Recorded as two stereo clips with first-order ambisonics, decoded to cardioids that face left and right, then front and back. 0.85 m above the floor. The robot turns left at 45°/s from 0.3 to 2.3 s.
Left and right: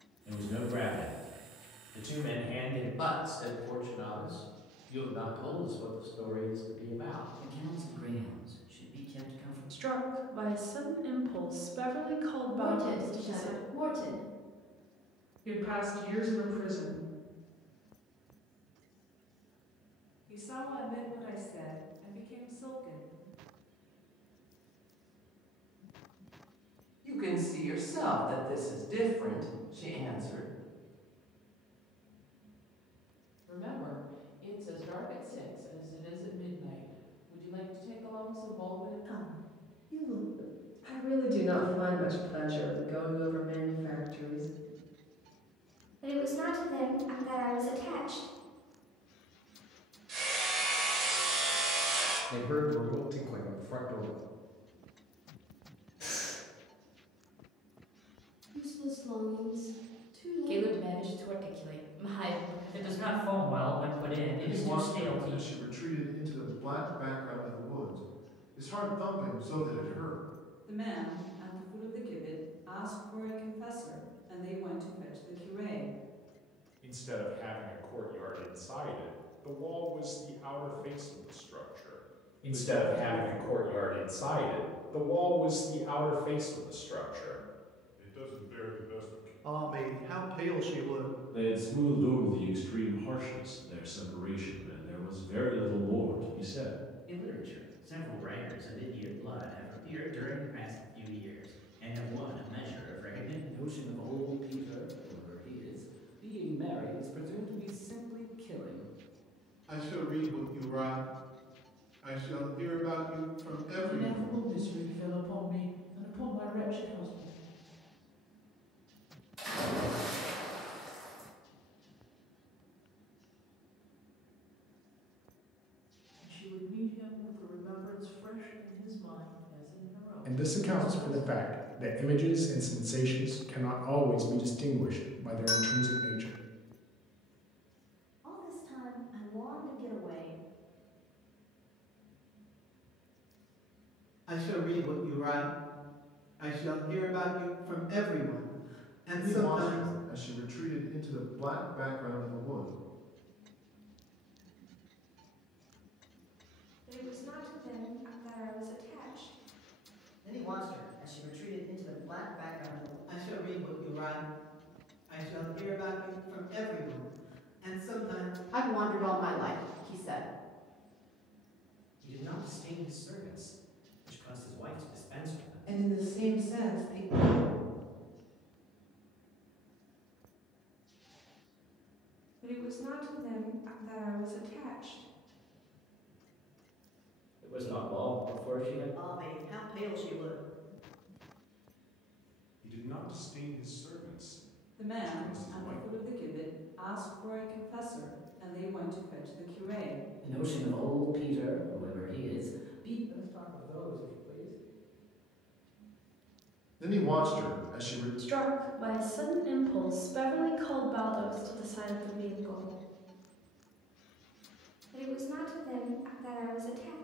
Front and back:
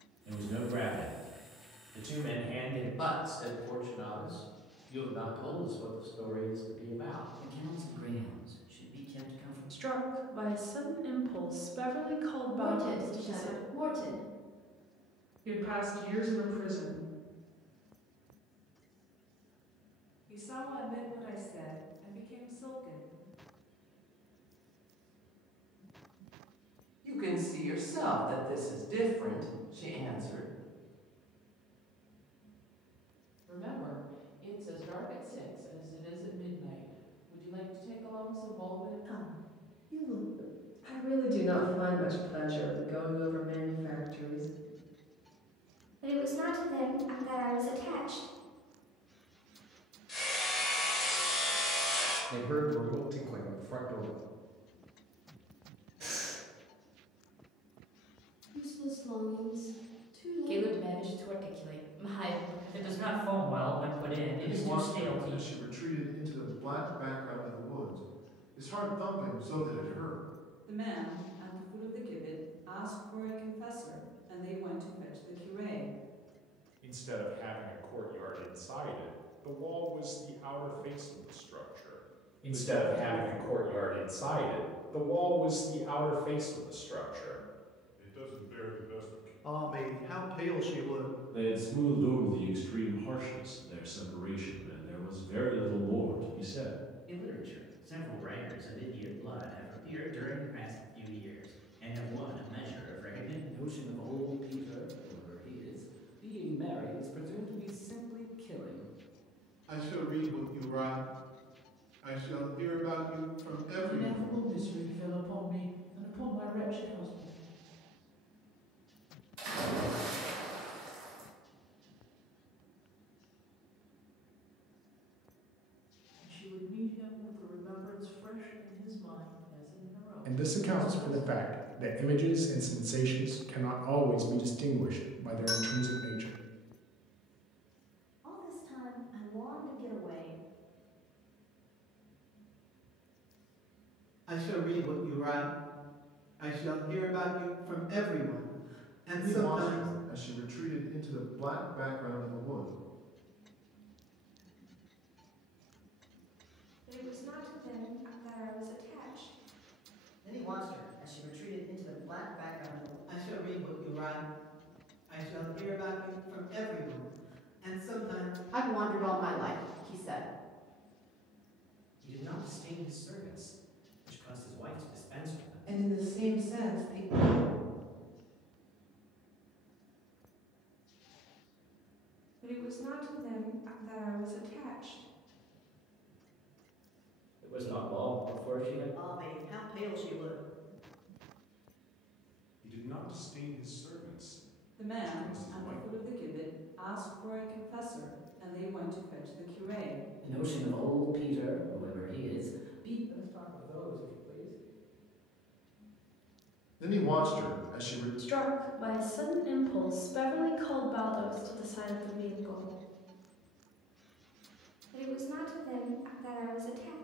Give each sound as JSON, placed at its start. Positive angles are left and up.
{"t": 0.2, "sound": "a man speaking", "azimuth_deg": -160, "distance_m": 1.7}
{"t": 3.0, "sound": "a man speaking", "azimuth_deg": 65, "distance_m": 1.0}
{"t": 7.4, "sound": "a man speaking", "azimuth_deg": -160, "distance_m": 1.3}
{"t": 9.7, "sound": "a woman speaking", "azimuth_deg": -125, "distance_m": 0.5}
{"t": 12.5, "sound": "a woman speaking", "azimuth_deg": 120, "distance_m": 1.0}
{"t": 15.4, "sound": "a woman speaking", "azimuth_deg": -165, "distance_m": 1.2}
{"t": 20.3, "sound": "a woman speaking", "azimuth_deg": 60, "distance_m": 1.6}
{"t": 27.0, "sound": "a woman speaking", "azimuth_deg": 175, "distance_m": 1.3}
{"t": 33.5, "sound": "a woman speaking", "azimuth_deg": 105, "distance_m": 1.0}
{"t": 39.0, "sound": "a woman speaking", "azimuth_deg": 110, "distance_m": 0.6}
{"t": 40.4, "sound": "a woman speaking", "azimuth_deg": 60, "distance_m": 1.2}
{"t": 46.0, "sound": "a woman speaking", "azimuth_deg": -160, "distance_m": 1.1}
{"t": 50.1, "sound": "hammering", "azimuth_deg": -65, "distance_m": 0.7}
{"t": 52.3, "sound": "a man speaking", "azimuth_deg": 125, "distance_m": 0.5}
{"t": 56.0, "sound": "breathing", "azimuth_deg": 130, "distance_m": 1.7}
{"t": 58.5, "sound": "a woman speaking", "azimuth_deg": 5, "distance_m": 0.9}
{"t": 60.5, "sound": "a woman speaking", "azimuth_deg": -125, "distance_m": 0.7}
{"t": 62.6, "sound": "a man speaking", "azimuth_deg": 155, "distance_m": 1.5}
{"t": 64.4, "sound": "a man speaking", "azimuth_deg": 150, "distance_m": 1.2}
{"t": 70.7, "sound": "a woman speaking", "azimuth_deg": 170, "distance_m": 1.1}
{"t": 76.8, "sound": "a man speaking", "azimuth_deg": -175, "distance_m": 0.7}
{"t": 82.4, "sound": "a man speaking", "azimuth_deg": 100, "distance_m": 0.9}
{"t": 88.0, "sound": "a man speaking", "azimuth_deg": 60, "distance_m": 0.8}
{"t": 89.4, "sound": "a man speaking", "azimuth_deg": -70, "distance_m": 0.5}
{"t": 91.3, "sound": "a man speaking", "azimuth_deg": 170, "distance_m": 0.8}
{"t": 97.1, "sound": "a man speaking", "azimuth_deg": 110, "distance_m": 1.1}
{"t": 103.5, "sound": "a man speaking", "azimuth_deg": -110, "distance_m": 0.6}
{"t": 109.7, "sound": "a man speaking", "azimuth_deg": -170, "distance_m": 0.9}
{"t": 113.8, "sound": "a woman speaking", "azimuth_deg": 130, "distance_m": 1.0}
{"t": 119.4, "sound": "a splash", "azimuth_deg": -170, "distance_m": 1.1}
{"t": 126.2, "sound": "a woman speaking", "azimuth_deg": 90, "distance_m": 1.0}
{"t": 130.2, "sound": "a man speaking", "azimuth_deg": 175, "distance_m": 0.6}
{"t": 135.5, "sound": "a bell", "azimuth_deg": 105, "distance_m": 0.9}
{"t": 138.2, "sound": "a woman speaking", "azimuth_deg": -165, "distance_m": 0.7}
{"t": 144.3, "sound": "a man speaking", "azimuth_deg": 135, "distance_m": 1.0}
{"t": 149.2, "sound": "a man speaking", "azimuth_deg": 165, "distance_m": 0.7}
{"t": 156.9, "sound": "a woman speaking", "azimuth_deg": -165, "distance_m": 1.1}
{"t": 160.2, "sound": "a man speaking", "azimuth_deg": 155, "distance_m": 1.3}
{"t": 163.1, "sound": "a man speaking", "azimuth_deg": 80, "distance_m": 1.5}
{"t": 168.5, "sound": "a woman speaking", "azimuth_deg": 130, "distance_m": 1.1}
{"t": 172.0, "sound": "a man speaking", "azimuth_deg": 125, "distance_m": 1.9}
{"t": 175.7, "sound": "a woman speaking", "azimuth_deg": 125, "distance_m": 1.9}
{"t": 177.1, "sound": "a thud", "azimuth_deg": -140, "distance_m": 0.6}
{"t": 182.4, "sound": "a woman speaking", "azimuth_deg": 140, "distance_m": 0.7}
{"t": 187.4, "sound": "a man speaking", "azimuth_deg": -175, "distance_m": 1.3}
{"t": 188.9, "sound": "a man speaking", "azimuth_deg": 25, "distance_m": 0.7}
{"t": 192.6, "sound": "a man speaking", "azimuth_deg": 60, "distance_m": 0.7}
{"t": 194.8, "sound": "a woman speaking", "azimuth_deg": 145, "distance_m": 1.2}
{"t": 200.2, "sound": "a man speaking", "azimuth_deg": -160, "distance_m": 1.2}
{"t": 203.1, "sound": "a man speaking", "azimuth_deg": 155, "distance_m": 1.4}
{"t": 206.8, "sound": "a man speaking", "azimuth_deg": -5, "distance_m": 0.6}
{"t": 208.2, "sound": "a woman speaking", "azimuth_deg": -25, "distance_m": 0.7}
{"t": 214.9, "sound": "a woman speaking", "azimuth_deg": 180, "distance_m": 0.9}